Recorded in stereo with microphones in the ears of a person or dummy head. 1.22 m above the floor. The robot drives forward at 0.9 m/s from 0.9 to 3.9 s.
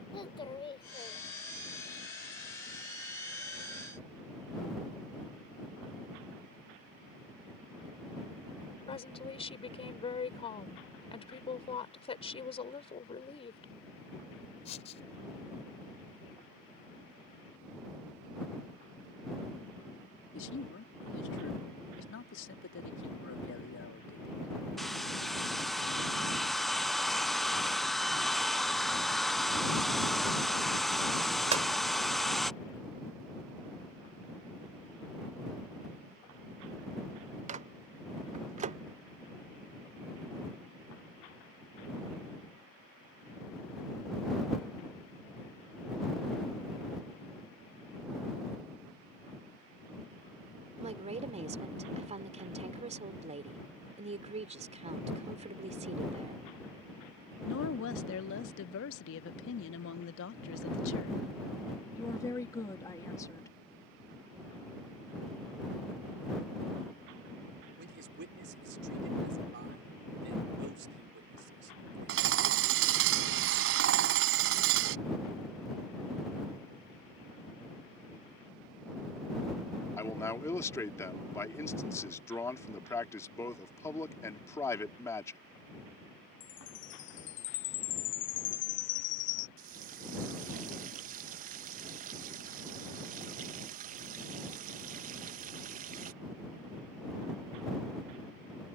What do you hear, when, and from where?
0.1 s a child speaking: 25° left (ahead or behind); by 1.8 s 20° left (ahead or behind)
8.9 s a woman speaking: 30° left (ahead or behind)
14.7 s writing: 35° left (ahead or behind)
20.3 s a man speaking: 65° left (ahead or behind)
24.8 s a hair dryer: centre (ahead or behind)
31.5 s a door slam: 35° right (ahead or behind)
37.5 s a microwave: 35° right (ahead or behind)
50.8 s a woman speaking: 35° right (ahead or behind)
57.4 s a woman speaking: 70° left (ahead or behind)
62.0 s a woman speaking: 20° left (ahead or behind)
67.8 s a man speaking: 60° right (ahead or behind)
72.1 s hammering: 65° right (ahead or behind)
80.0 s a man speaking: 15° left (ahead or behind)
86.4 s a chime: 55° left (ahead or behind)
89.6 s a running tap: 40° right (ahead or behind)